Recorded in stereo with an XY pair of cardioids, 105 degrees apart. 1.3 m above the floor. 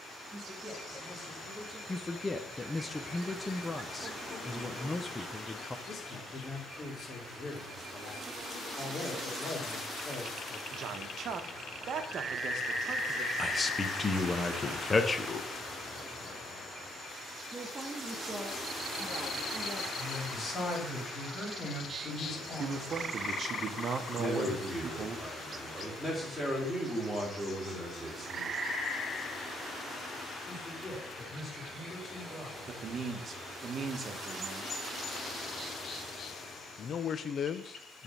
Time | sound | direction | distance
0.3 | a man speaking | 15° right | 3.5 m
1.9 | a man speaking | 15° left | 0.6 m
5.9 | a man speaking | 40° left | 2 m
10.7 | a man speaking | 60° right | 0.9 m
13.4 | a man speaking | 20° left | 0.9 m
17.5 | a woman speaking | 25° right | 1.4 m
20.0 | a woman speaking | 35° left | 3 m
22.6 | a man speaking | 45° right | 0.9 m
24.2 | a man speaking | 5° right | 3 m
30.5 | a man speaking | 20° left | 4.5 m
32.7 | a man speaking | 45° right | 1.0 m
36.8 | a man speaking | 45° left | 0.5 m